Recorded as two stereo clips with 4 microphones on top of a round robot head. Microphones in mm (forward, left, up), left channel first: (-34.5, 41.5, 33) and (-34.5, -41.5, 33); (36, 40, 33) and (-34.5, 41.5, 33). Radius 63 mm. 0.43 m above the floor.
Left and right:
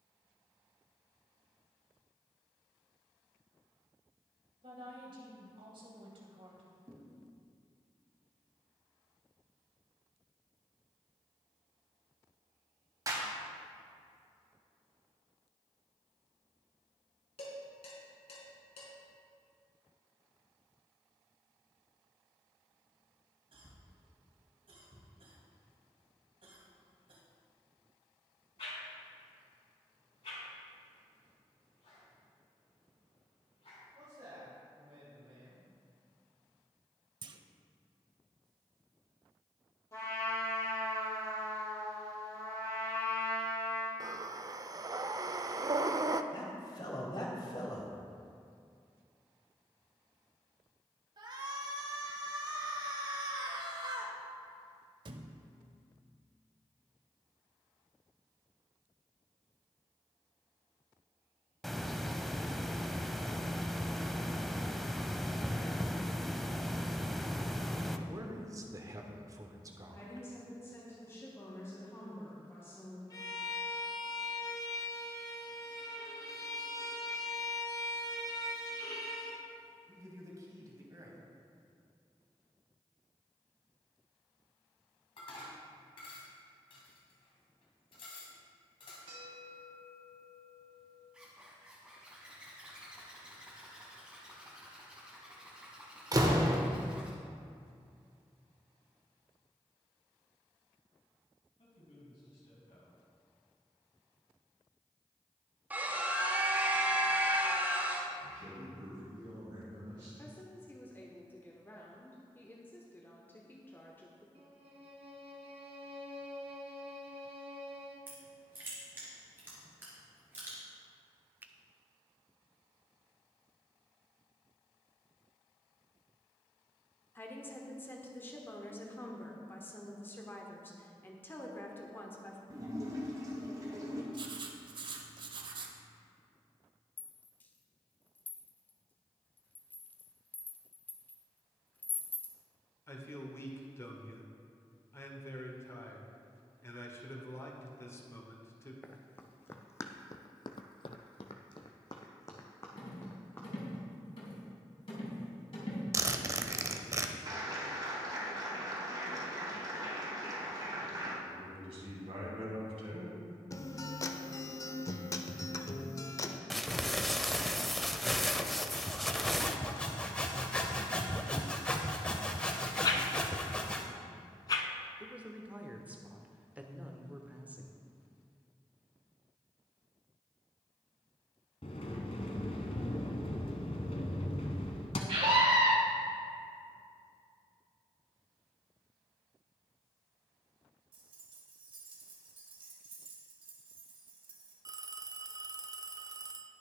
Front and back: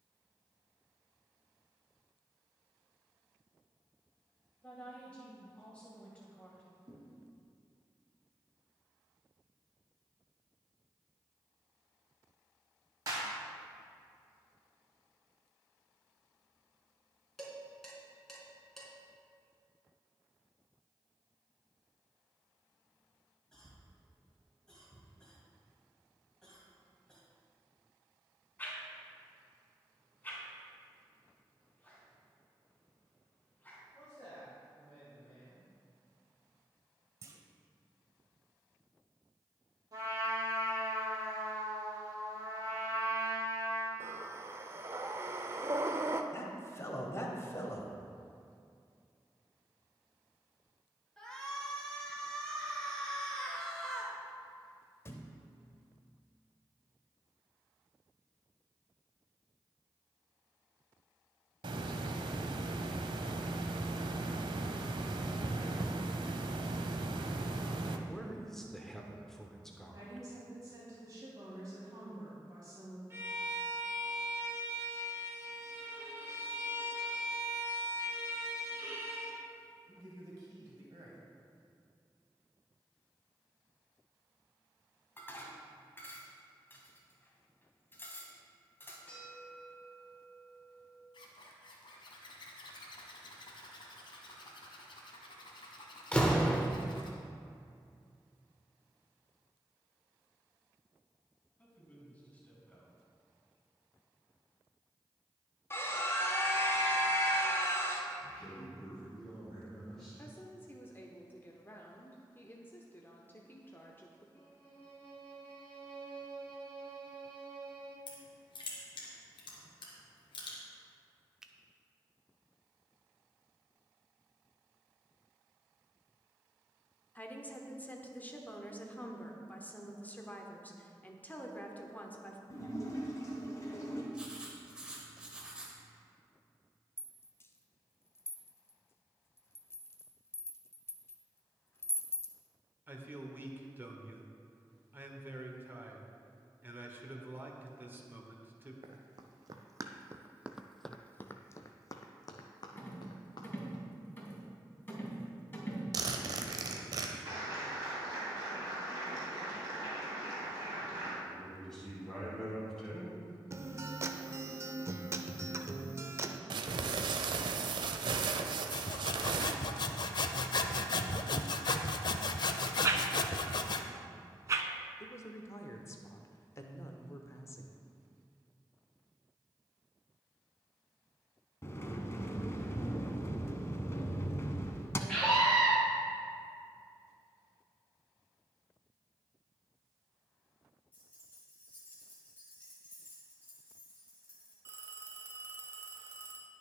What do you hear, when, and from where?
4.6 s a woman speaking: 75° right, 3 m
6.9 s a thud: 145° right, 1.8 m
13.1 s a clap: 135° right, 2 m
17.4 s dishes clattering: 85° left, 4 m
23.5 s a cough: 80° right, 3 m
28.6 s a whoosh: 65° left, 4 m
33.9 s a man speaking: 70° right, 3.5 m
37.2 s a clunk: 120° right, 0.6 m
39.9 s a trumpet: 145° left, 3.5 m
44.0 s breathing: 130° right, 0.5 m
46.3 s a man speaking: 45° left, 2.0 m
51.2 s a shout: 80° right, 2 m
55.0 s a thud: 60° right, 0.7 m
61.6 s a hiss: straight behind, 0.7 m
68.1 s a man speaking: 85° right, 1.1 m
69.9 s a woman speaking: 150° left, 3.5 m
73.1 s a violin: 130° left, 2 m
79.9 s a man speaking: 135° right, 2.5 m
85.2 s dishes clattering: 60° left, 2 m
89.1 s a bell: 75° right, 4 m
91.1 s a zipper: 10° right, 1.6 m
96.1 s a door slam: 70° right, 1.2 m
101.6 s a man speaking: 65° left, 4.5 m
105.7 s a scream: 30° right, 1.4 m
108.2 s a man speaking: 90° right, 4 m
110.2 s a woman speaking: 40° left, 0.9 m
114.3 s a violin: 75° right, 1.4 m
118.1 s crushing: 15° right, 2 m
121.4 s a finger snap: 110° right, 0.8 m
127.2 s a woman speaking: 45° left, 1.3 m
132.5 s a splash: 45° right, 1.4 m
134.1 s writing: 105° right, 1.0 m
137.0 s a rattle: 30° left, 0.7 m
142.9 s a man speaking: 135° left, 1.6 m
148.8 s running footsteps: 160° left, 1.3 m; by 153.8 s 15° left, 2.0 m
152.8 s a rattle: 60° left, 3 m
155.9 s a zipper: 145° right, 0.8 m
157.2 s a clap: 125° right, 4 m
161.3 s a man speaking: 85° right, 3.5 m
163.5 s a guitar: 135° left, 0.7 m
166.5 s crumpling: straight behind, 0.6 m
168.7 s sawing: 10° left, 0.6 m
172.8 s a whoosh: 135° left, 0.9 m
175.0 s a man speaking: 25° right, 1.0 m
181.6 s a sliding door: 50° left, 0.8 m
185.1 s a scream: 80° right, 3.5 m
190.9 s keys jangling: 70° right, 2 m
194.7 s a phone ringing: 130° right, 0.7 m